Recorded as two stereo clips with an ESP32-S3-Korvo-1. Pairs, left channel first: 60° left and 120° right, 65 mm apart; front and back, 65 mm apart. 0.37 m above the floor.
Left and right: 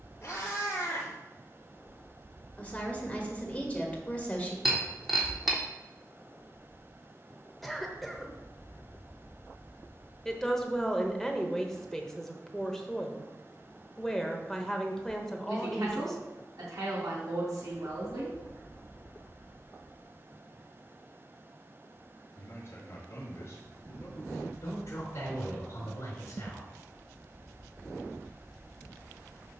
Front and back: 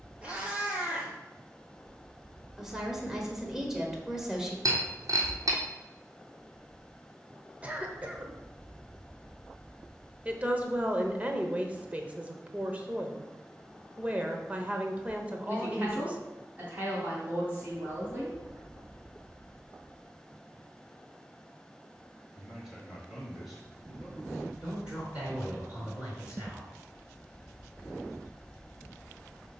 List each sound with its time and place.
0.2 s a cat meowing: 105° left, 3 m
2.6 s a woman speaking: 105° left, 1.3 m
4.7 s breaking glass: 155° left, 1.5 m
7.6 s a cough: 150° left, 1.0 m
10.2 s a woman speaking: 140° left, 0.9 m
15.5 s a woman speaking: 125° right, 2.5 m
22.4 s a man speaking: 95° left, 1.4 m
24.6 s a man speaking: 105° left, 3.5 m